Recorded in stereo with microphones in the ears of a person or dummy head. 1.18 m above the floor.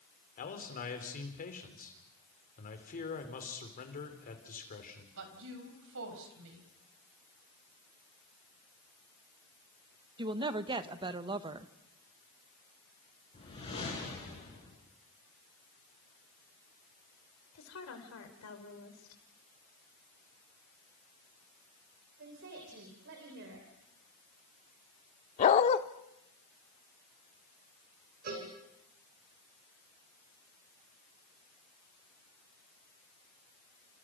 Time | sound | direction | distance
0.4 | a man speaking | 45° left (ahead or behind) | 4 m
5.2 | a woman speaking | 75° right (ahead or behind) | 5.5 m
10.2 | a woman speaking | 25° right (ahead or behind) | 1.0 m
13.3 | a whoosh | 30° left (ahead or behind) | 7 m
17.6 | a woman speaking | 85° left | 4.5 m
22.2 | a woman speaking | 60° right (ahead or behind) | 4 m
25.4 | a dog barking | 35° left (ahead or behind) | 1.2 m
28.3 | a cowbell | 55° right (ahead or behind) | 5.5 m